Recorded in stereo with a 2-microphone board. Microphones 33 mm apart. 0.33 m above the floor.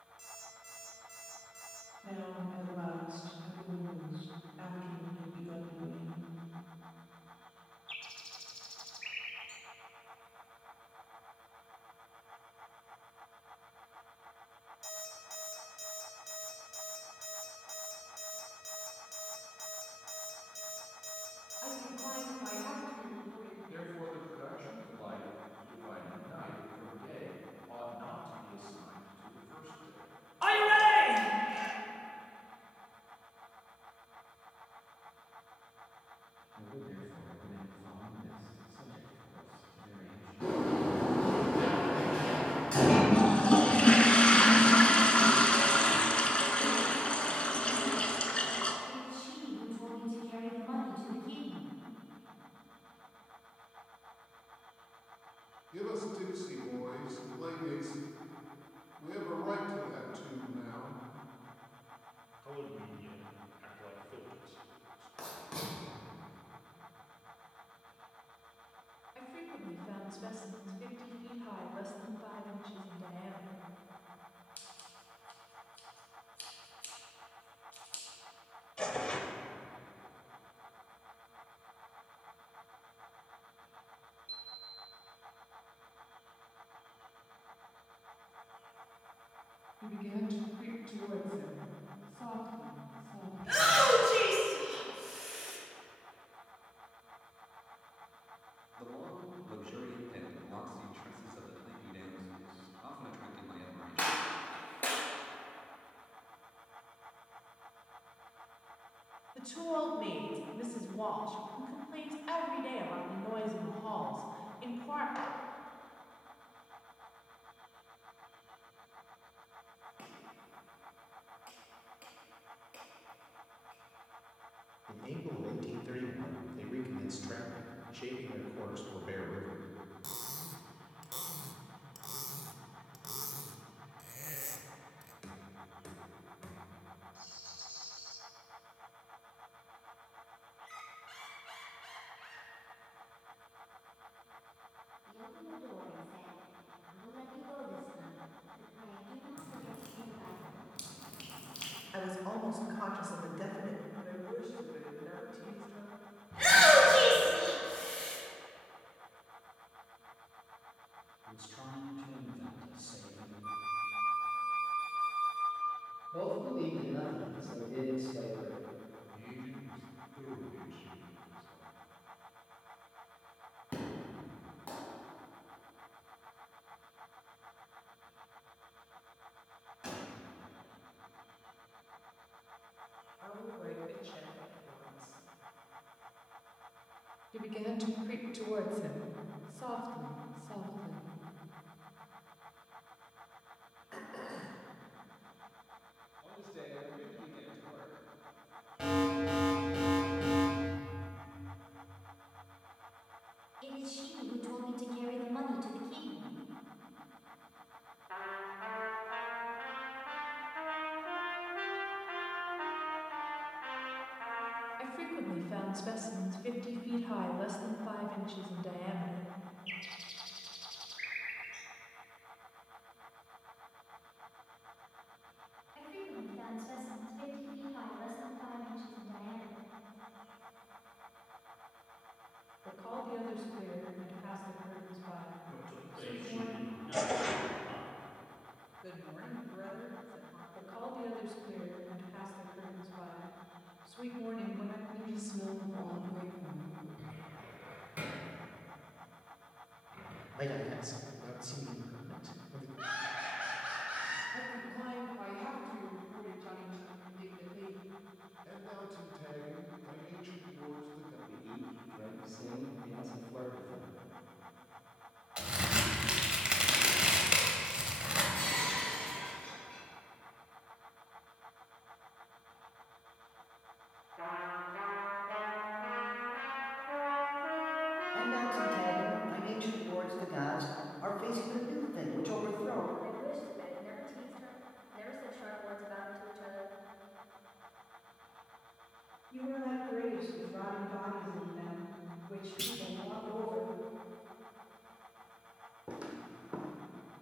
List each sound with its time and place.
0.2 s an alarm clock: 10° right (ahead or behind), 2.5 m
2.0 s a woman speaking: 45° right (ahead or behind), 1.8 m
7.9 s a bird: 35° left (ahead or behind), 0.7 m
14.8 s an alarm clock: 5° right (ahead or behind), 1.1 m
21.6 s a woman speaking: 50° left (ahead or behind), 2.5 m
23.7 s a man speaking: 45° left (ahead or behind), 2.0 m
30.4 s a shout: 15° right (ahead or behind), 0.8 m
36.5 s a man speaking: 55° left (ahead or behind), 2.5 m
40.4 s a sliding door: 30° left (ahead or behind), 2.5 m
43.1 s a toilet flushing: 35° left (ahead or behind), 0.6 m
48.8 s a man speaking: 55° left (ahead or behind), 2 m
55.7 s a man speaking: centre (ahead or behind), 1.5 m
62.4 s a man speaking: 5° right (ahead or behind), 0.9 m
65.2 s writing: 20° left (ahead or behind), 1.7 m
69.2 s a woman speaking: 20° left (ahead or behind), 1.2 m
74.6 s scissors: 60° left (ahead or behind), 1.1 m
78.8 s tearing paper: 30° left (ahead or behind), 0.6 m
84.3 s a chime: 75° left (ahead or behind), 0.7 m
89.8 s a woman speaking: 35° left (ahead or behind), 1.9 m
93.4 s a shout: 5° right (ahead or behind), 2 m
98.8 s a man speaking: 20° right (ahead or behind), 1.1 m
104.0 s a gunshot: 55° left (ahead or behind), 1.8 m
109.3 s a woman speaking: 30° left (ahead or behind), 0.9 m
115.2 s a gunshot: 15° left (ahead or behind), 0.7 m
120.0 s chopping: 50° right (ahead or behind), 1.9 m
124.9 s a man speaking: 5° right (ahead or behind), 1.0 m
130.0 s cutlery clinking: 5° right (ahead or behind), 0.5 m
135.2 s knocking: 20° left (ahead or behind), 1.1 m
137.2 s a rattle: 55° right (ahead or behind), 0.5 m
140.6 s a squeak: 20° left (ahead or behind), 1.9 m
145.1 s a woman speaking: 20° right (ahead or behind), 2.0 m
149.4 s dripping: 30° left (ahead or behind), 1.0 m
151.9 s a woman speaking: 5° right (ahead or behind), 1.1 m
153.9 s a woman speaking: 5° right (ahead or behind), 1.4 m
156.3 s a shout: 25° left (ahead or behind), 1.7 m
161.3 s a man speaking: 40° left (ahead or behind), 1.2 m
163.4 s a flute: 5° right (ahead or behind), 1.8 m
166.1 s a man speaking: 35° left (ahead or behind), 1.4 m
169.1 s a man speaking: centre (ahead or behind), 1.3 m
173.7 s an explosion: 55° left (ahead or behind), 1.8 m
179.8 s a pop: 20° right (ahead or behind), 2 m
183.2 s a woman speaking: 35° left (ahead or behind), 1.6 m
187.3 s a woman speaking: 5° right (ahead or behind), 0.9 m
193.9 s throat clearing: 20° left (ahead or behind), 0.7 m
196.2 s a man speaking: 30° left (ahead or behind), 1.6 m
198.8 s an alarm: 20° right (ahead or behind), 1.7 m
203.6 s a man speaking: 20° right (ahead or behind), 1.1 m
208.1 s a trumpet: 60° right (ahead or behind), 1.0 m
214.8 s a woman speaking: 20° left (ahead or behind), 0.9 m
219.7 s a bird: 20° right (ahead or behind), 1.0 m
225.8 s a woman speaking: 55° left (ahead or behind), 2.5 m
232.7 s a woman speaking: 20° left (ahead or behind), 1.3 m
235.5 s a man speaking: 30° left (ahead or behind), 2 m
236.9 s tearing paper: centre (ahead or behind), 0.8 m
238.8 s a woman speaking: 10° left (ahead or behind), 1.0 m
240.6 s a woman speaking: 10° right (ahead or behind), 1.2 m
244.9 s a woman speaking: centre (ahead or behind), 1.5 m
247.0 s a cupboard door: 55° right (ahead or behind), 0.8 m
250.3 s a man speaking: 25° right (ahead or behind), 0.9 m
252.8 s laughter: 50° right (ahead or behind), 2.0 m
254.3 s a woman speaking: 40° right (ahead or behind), 1.7 m
258.4 s a man speaking: 5° right (ahead or behind), 0.9 m
261.3 s a man speaking: centre (ahead or behind), 2.5 m
265.4 s a crack: 30° right (ahead or behind), 0.8 m
268.3 s breaking glass: 50° left (ahead or behind), 2.5 m
274.2 s a trumpet: 55° right (ahead or behind), 2 m
278.1 s a man speaking: 50° left (ahead or behind), 1.3 m
282.9 s a woman speaking: 20° right (ahead or behind), 1.1 m
289.3 s a woman speaking: 45° left (ahead or behind), 1.4 m
292.6 s a clunk: 10° left (ahead or behind), 0.6 m
295.9 s footsteps: 40° right (ahead or behind), 1.0 m